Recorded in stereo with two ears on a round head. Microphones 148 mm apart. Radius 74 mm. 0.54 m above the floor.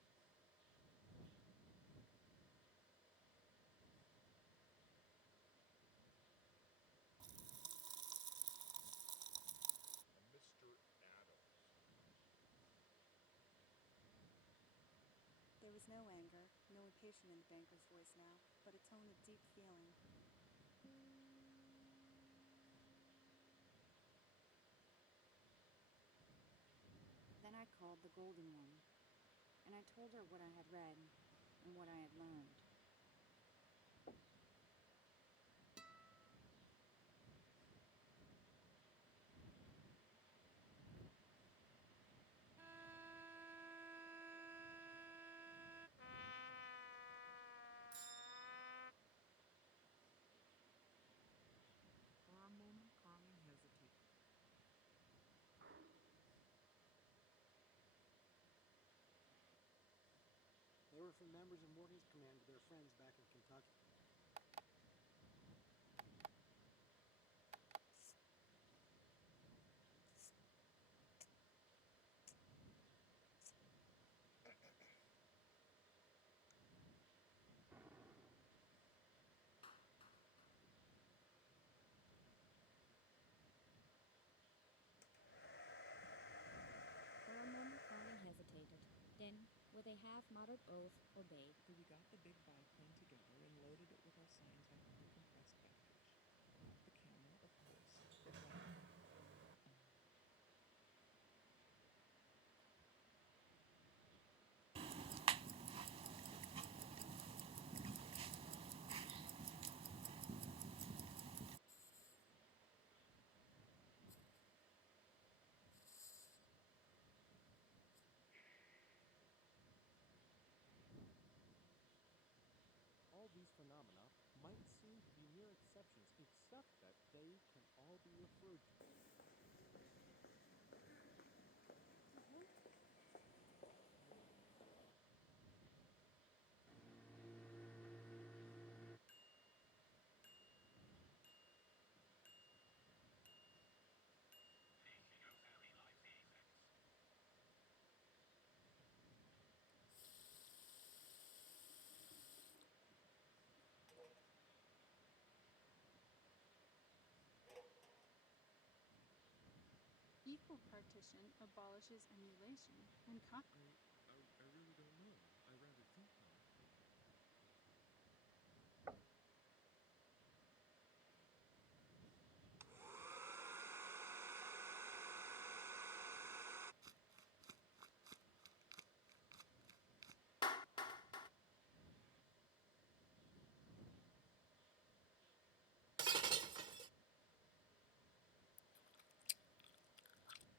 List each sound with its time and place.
7.2 s a pop: 30° right (ahead or behind)
10.1 s a man speaking: 50° left (ahead or behind)
15.6 s a woman speaking: 35° left (ahead or behind)
20.8 s a guitar: 15° left (ahead or behind)
27.4 s a woman speaking: 45° right (ahead or behind)
34.1 s knocking: 45° left (ahead or behind)
35.8 s a guitar: 5° right (ahead or behind)
42.6 s a violin: 15° right (ahead or behind)
46.0 s a trumpet: 80° left
47.9 s a bell: 35° right (ahead or behind)
52.3 s a woman speaking: 15° right (ahead or behind)
55.6 s a clunk: 85° right
60.9 s a man speaking: 20° left (ahead or behind)
64.4 s an alarm clock: 40° right (ahead or behind)
67.9 s tearing paper: 40° left (ahead or behind)
74.4 s throat clearing: 20° left (ahead or behind)
77.7 s an explosion: 15° right (ahead or behind)
79.6 s a clap: 35° left (ahead or behind)
85.0 s a hair dryer: 75° left (ahead or behind)
87.3 s a woman speaking: 75° left (ahead or behind)
91.7 s a woman speaking: 45° left (ahead or behind)
97.6 s a sliding door: 85° right
99.7 s a snare drum: 55° left (ahead or behind)
102.6 s whispering: 25° right (ahead or behind)
104.8 s ticking: 40° right (ahead or behind)
111.7 s a hiss: 20° left (ahead or behind)
118.3 s breathing: 10° left (ahead or behind)
123.1 s a man speaking: 15° left (ahead or behind)
128.8 s footsteps: 55° left (ahead or behind); by 134.9 s 35° left (ahead or behind)
136.7 s a microwave: 10° left (ahead or behind)
139.1 s a bicycle bell: 10° left (ahead or behind)
144.8 s whispering: 10° left (ahead or behind)
149.7 s a running tap: 55° left (ahead or behind)
153.9 s dishes clattering: centre (ahead or behind)
160.2 s a woman speaking: 20° left (ahead or behind)
163.5 s a man speaking: 65° left (ahead or behind)
168.9 s knocking: 20° right (ahead or behind)
172.6 s a hair dryer: 15° right (ahead or behind)
176.8 s crumpling: 25° right (ahead or behind)
180.4 s a clap: 30° left (ahead or behind)
186.0 s breaking glass: 30° right (ahead or behind)
188.6 s chewing: 50° left (ahead or behind)